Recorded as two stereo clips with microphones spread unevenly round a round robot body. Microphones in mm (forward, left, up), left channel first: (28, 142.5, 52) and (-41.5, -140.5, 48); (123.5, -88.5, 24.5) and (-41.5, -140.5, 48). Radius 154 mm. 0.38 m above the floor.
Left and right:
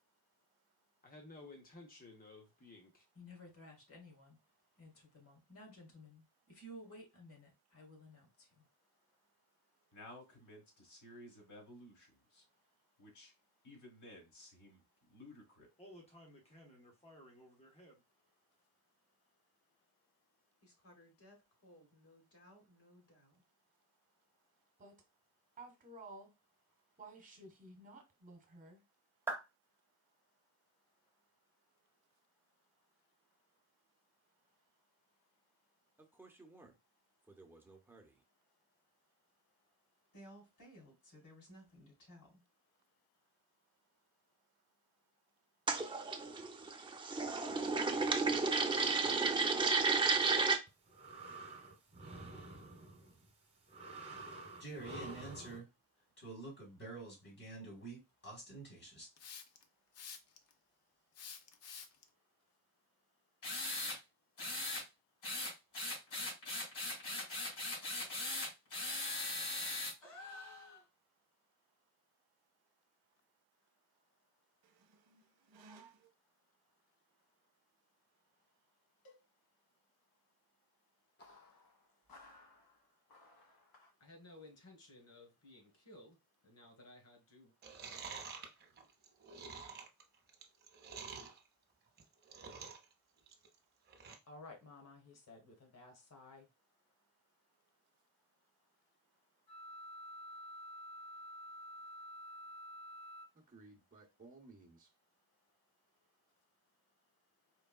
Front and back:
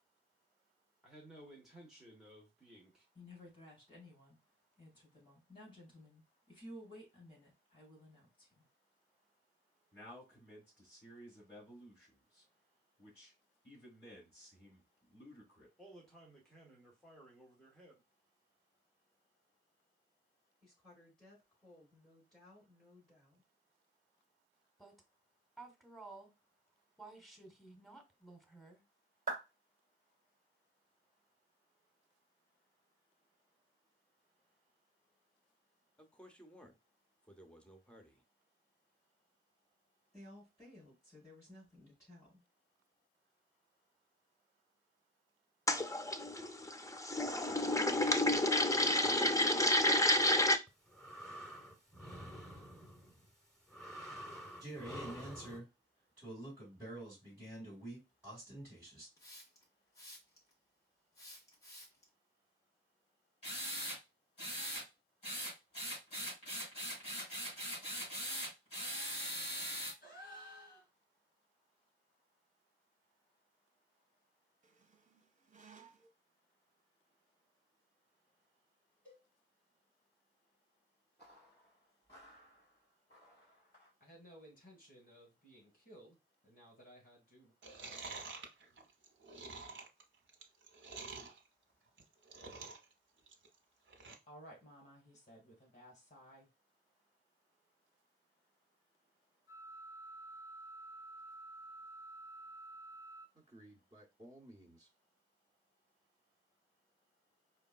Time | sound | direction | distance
1.0 | a man speaking | 100° left | 0.9 m
3.1 | a woman speaking | 60° left | 1.7 m
9.9 | a man speaking | 95° left | 2 m
15.8 | a man speaking | 75° left | 1.1 m
20.6 | a woman speaking | 100° left | 2 m
24.8 | a woman speaking | 60° right | 1.4 m
29.3 | a clap | straight behind | 1.6 m
36.0 | a man speaking | 35° right | 0.8 m
40.1 | a woman speaking | 90° left | 3 m
45.7 | a toilet flushing | 40° right | 0.6 m
50.7 | breathing | 55° right | 1.4 m
54.6 | a man speaking | 110° left | 2.5 m
59.2 | a hiss | 80° left | 0.6 m
63.4 | a drill | 75° left | 3 m
70.0 | a gasp | 55° left | 1.8 m
74.6 | a squeak | 120° right | 0.8 m
79.0 | a cowbell | 115° left | 1.2 m
81.2 | footsteps | 130° left | 0.6 m
84.0 | a man speaking | 50° left | 1.9 m
87.6 | chewing | 160° right | 0.8 m
94.3 | a woman speaking | 55° left | 1.4 m
99.5 | a flute | 55° left | 1.6 m
103.3 | a man speaking | 100° right | 0.8 m